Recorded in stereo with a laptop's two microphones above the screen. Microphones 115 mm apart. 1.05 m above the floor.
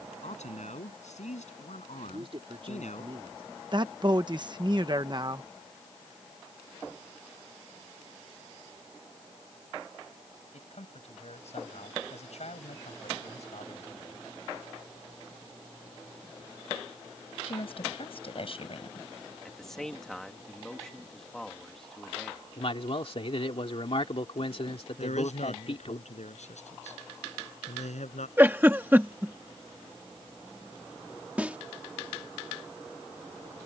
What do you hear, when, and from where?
0.2 s a man speaking: 85° left
2.0 s a man speaking: 50° right (ahead or behind)
3.7 s a man speaking: 40° right (ahead or behind)
10.5 s a man speaking: 70° left (ahead or behind)
17.4 s a woman speaking: 55° left (ahead or behind)
19.4 s a man speaking: 5° left (ahead or behind)
22.6 s a man speaking: 55° left (ahead or behind)
25.0 s a man speaking: 80° left
28.4 s a giggle: 20° right (ahead or behind)
31.4 s a snare drum: 15° right (ahead or behind)